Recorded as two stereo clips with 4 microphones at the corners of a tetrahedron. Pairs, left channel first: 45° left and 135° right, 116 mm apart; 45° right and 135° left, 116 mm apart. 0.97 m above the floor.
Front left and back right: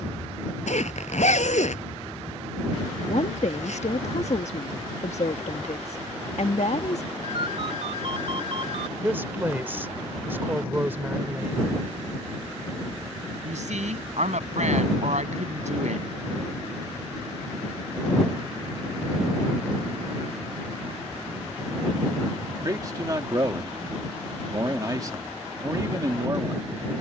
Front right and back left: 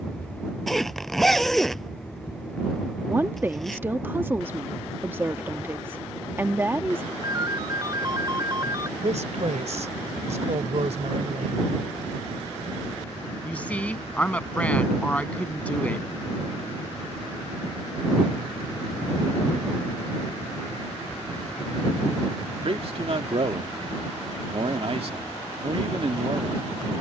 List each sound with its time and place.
0.7 s a zipper: 45° left
3.1 s a woman speaking: 65° left
7.2 s a ringtone: 165° right
9.0 s a woman speaking: 150° left
13.4 s a woman speaking: 125° right
22.6 s a man speaking: 165° left